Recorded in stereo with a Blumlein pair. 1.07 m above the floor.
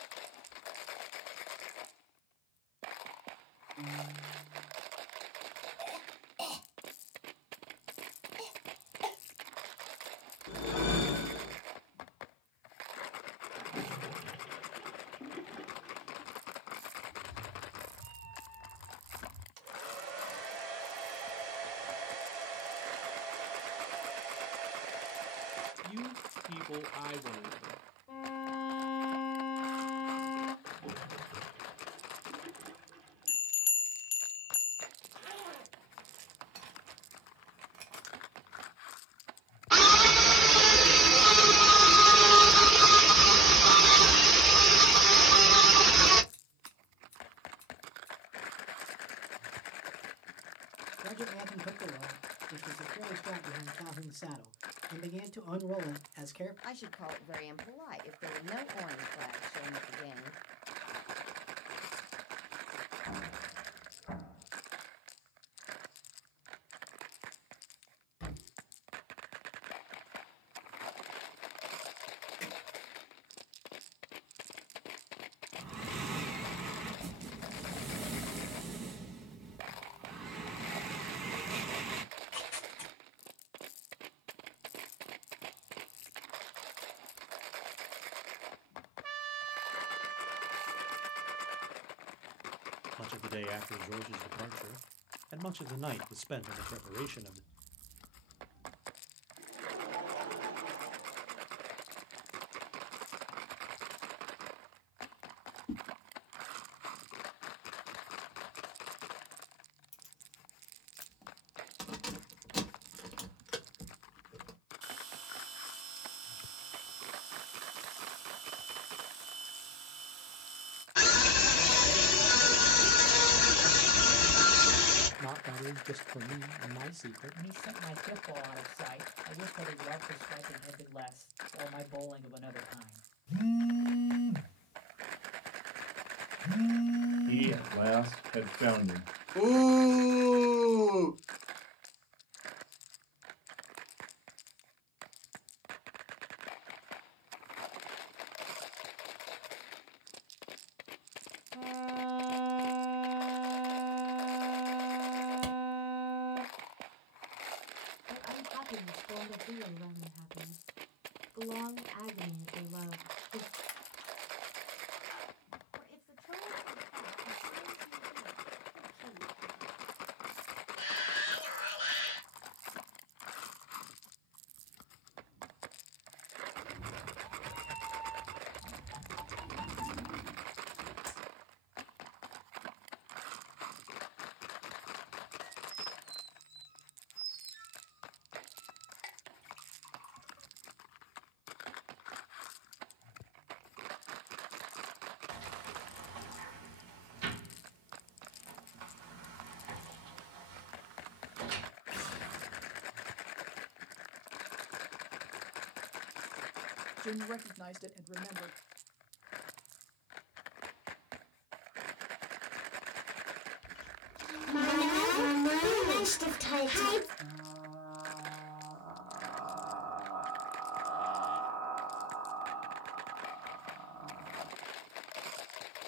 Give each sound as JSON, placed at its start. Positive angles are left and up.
{"t": 3.8, "sound": "a guitar", "azimuth_deg": -20, "distance_m": 0.9}
{"t": 5.8, "sound": "a cough", "azimuth_deg": -5, "distance_m": 1.1}
{"t": 10.5, "sound": "a whoosh", "azimuth_deg": 50, "distance_m": 0.6}
{"t": 13.6, "sound": "a splash", "azimuth_deg": 15, "distance_m": 1.0}
{"t": 17.1, "sound": "a cat meowing", "azimuth_deg": -35, "distance_m": 1.0}
{"t": 19.6, "sound": "a hair dryer", "azimuth_deg": -40, "distance_m": 1.0}
{"t": 25.8, "sound": "a man speaking", "azimuth_deg": 5, "distance_m": 0.6}
{"t": 28.1, "sound": "a violin", "azimuth_deg": 30, "distance_m": 1.3}
{"t": 30.6, "sound": "a splash", "azimuth_deg": -30, "distance_m": 1.0}
{"t": 33.3, "sound": "a bell", "azimuth_deg": 30, "distance_m": 0.6}
{"t": 35.0, "sound": "a zipper", "azimuth_deg": -40, "distance_m": 0.6}
{"t": 39.7, "sound": "a scream", "azimuth_deg": -15, "distance_m": 1.0}
{"t": 46.3, "sound": "scissors", "azimuth_deg": 45, "distance_m": 1.2}
{"t": 51.0, "sound": "a man speaking", "azimuth_deg": 5, "distance_m": 0.8}
{"t": 56.6, "sound": "a woman speaking", "azimuth_deg": 35, "distance_m": 0.5}
{"t": 63.0, "sound": "an explosion", "azimuth_deg": 20, "distance_m": 1.3}
{"t": 68.2, "sound": "a thud", "azimuth_deg": 35, "distance_m": 1.4}
{"t": 72.4, "sound": "hammering", "azimuth_deg": 30, "distance_m": 1.3}
{"t": 75.6, "sound": "breathing", "azimuth_deg": -20, "distance_m": 0.6}
{"t": 82.1, "sound": "tearing paper", "azimuth_deg": 45, "distance_m": 1.1}
{"t": 89.0, "sound": "a trumpet", "azimuth_deg": -30, "distance_m": 0.6}
{"t": 93.0, "sound": "a man speaking", "azimuth_deg": -10, "distance_m": 0.5}
{"t": 96.4, "sound": "a child speaking", "azimuth_deg": 30, "distance_m": 1.4}
{"t": 99.4, "sound": "laughter", "azimuth_deg": -70, "distance_m": 0.5}
{"t": 105.7, "sound": "a whoosh", "azimuth_deg": 30, "distance_m": 0.9}
{"t": 109.9, "sound": "keys jangling", "azimuth_deg": 10, "distance_m": 0.7}
{"t": 114.8, "sound": "a bell", "azimuth_deg": -30, "distance_m": 0.7}
{"t": 121.0, "sound": "a scream", "azimuth_deg": 40, "distance_m": 1.2}
{"t": 125.2, "sound": "a man speaking", "azimuth_deg": -5, "distance_m": 0.6}
{"t": 127.3, "sound": "a man speaking", "azimuth_deg": 30, "distance_m": 1.4}
{"t": 133.3, "sound": "a phone buzzing", "azimuth_deg": 40, "distance_m": 0.8}
{"t": 137.3, "sound": "a man speaking", "azimuth_deg": -60, "distance_m": 0.8}
{"t": 139.3, "sound": "a shout", "azimuth_deg": 10, "distance_m": 0.8}
{"t": 151.5, "sound": "a violin", "azimuth_deg": -40, "distance_m": 1.3}
{"t": 155.4, "sound": "a clap", "azimuth_deg": -40, "distance_m": 1.2}
{"t": 158.1, "sound": "a woman speaking", "azimuth_deg": -40, "distance_m": 1.2}
{"t": 163.5, "sound": "crushing", "azimuth_deg": 35, "distance_m": 1.0}
{"t": 165.8, "sound": "a woman speaking", "azimuth_deg": 45, "distance_m": 0.8}
{"t": 170.8, "sound": "a shout", "azimuth_deg": 60, "distance_m": 0.8}
{"t": 176.6, "sound": "a cat meowing", "azimuth_deg": 5, "distance_m": 0.8}
{"t": 181.1, "sound": "a clap", "azimuth_deg": 5, "distance_m": 1.2}
{"t": 185.4, "sound": "a squeak", "azimuth_deg": -45, "distance_m": 1.0}
{"t": 189.0, "sound": "a clink", "azimuth_deg": 30, "distance_m": 0.9}
{"t": 195.3, "sound": "a sliding door", "azimuth_deg": -45, "distance_m": 0.7}
{"t": 201.9, "sound": "an explosion", "azimuth_deg": 45, "distance_m": 1.2}
{"t": 207.0, "sound": "a woman speaking", "azimuth_deg": -10, "distance_m": 0.7}
{"t": 213.6, "sound": "a cupboard door", "azimuth_deg": 30, "distance_m": 1.2}
{"t": 217.2, "sound": "frying", "azimuth_deg": -35, "distance_m": 1.0}